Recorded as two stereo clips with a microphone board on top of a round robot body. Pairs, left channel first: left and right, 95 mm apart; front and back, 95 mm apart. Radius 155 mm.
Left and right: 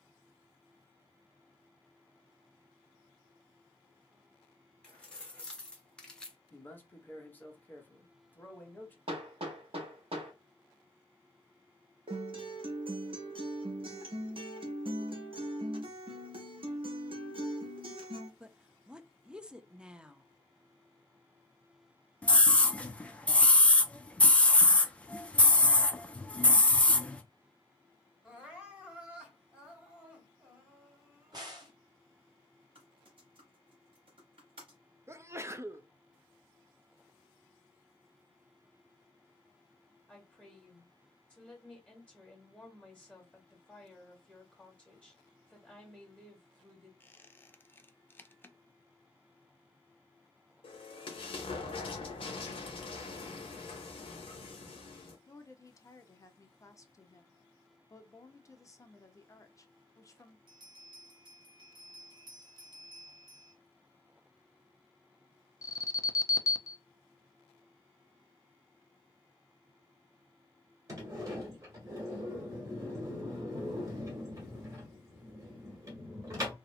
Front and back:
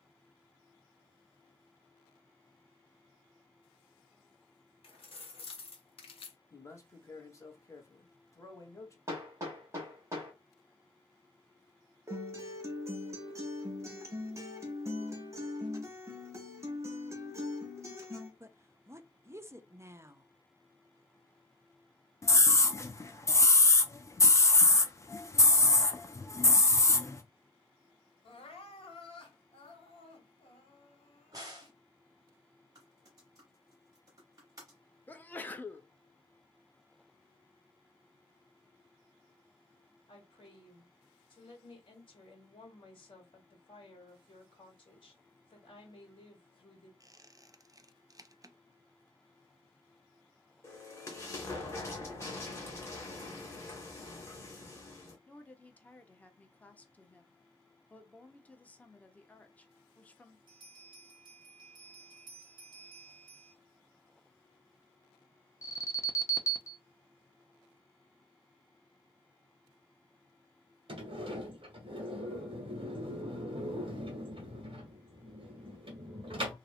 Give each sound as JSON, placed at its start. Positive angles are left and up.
{"t": 4.8, "sound": "keys jangling", "azimuth_deg": 10, "distance_m": 1.5}
{"t": 6.5, "sound": "a man speaking", "azimuth_deg": 30, "distance_m": 1.1}
{"t": 9.1, "sound": "hammering", "azimuth_deg": -115, "distance_m": 0.6}
{"t": 12.1, "sound": "a guitar", "azimuth_deg": -120, "distance_m": 0.6}
{"t": 18.4, "sound": "a woman speaking", "azimuth_deg": -160, "distance_m": 0.6}
{"t": 22.2, "sound": "a scream", "azimuth_deg": 25, "distance_m": 0.6}
{"t": 28.2, "sound": "crying", "azimuth_deg": -10, "distance_m": 1.1}
{"t": 31.3, "sound": "a crack", "azimuth_deg": -130, "distance_m": 1.1}
{"t": 32.8, "sound": "typing on a keyboard", "azimuth_deg": -125, "distance_m": 0.7}
{"t": 35.1, "sound": "a sneeze", "azimuth_deg": -55, "distance_m": 0.6}
{"t": 40.1, "sound": "a woman speaking", "azimuth_deg": 15, "distance_m": 1.6}
{"t": 47.0, "sound": "a squeak", "azimuth_deg": 150, "distance_m": 0.5}
{"t": 50.6, "sound": "an explosion", "azimuth_deg": 60, "distance_m": 0.7}
{"t": 55.3, "sound": "a woman speaking", "azimuth_deg": 65, "distance_m": 0.7}
{"t": 60.5, "sound": "a bell", "azimuth_deg": -135, "distance_m": 0.6}
{"t": 65.6, "sound": "an alarm", "azimuth_deg": 45, "distance_m": 0.6}
{"t": 70.9, "sound": "a sliding door", "azimuth_deg": -150, "distance_m": 1.0}